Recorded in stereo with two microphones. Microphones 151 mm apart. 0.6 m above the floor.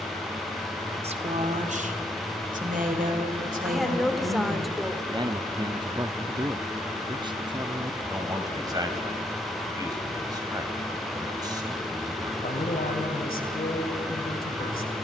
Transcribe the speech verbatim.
Squash, tomato, potato. I have no desire to go. One of the things, well, you can do it. It's kind of like, well, one thing is actually using this kind of simple. A little oil is very important to this.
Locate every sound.
1.0 s a woman speaking: 40° right (ahead or behind), 1.6 m; by 4.6 s 70° right (ahead or behind), 4 m
3.6 s a woman speaking: centre (ahead or behind), 1.5 m
5.1 s a man speaking: 30° right (ahead or behind), 0.7 m
8.0 s a man speaking: 25° right (ahead or behind), 3 m
12.4 s a man speaking: 75° left (ahead or behind), 3 m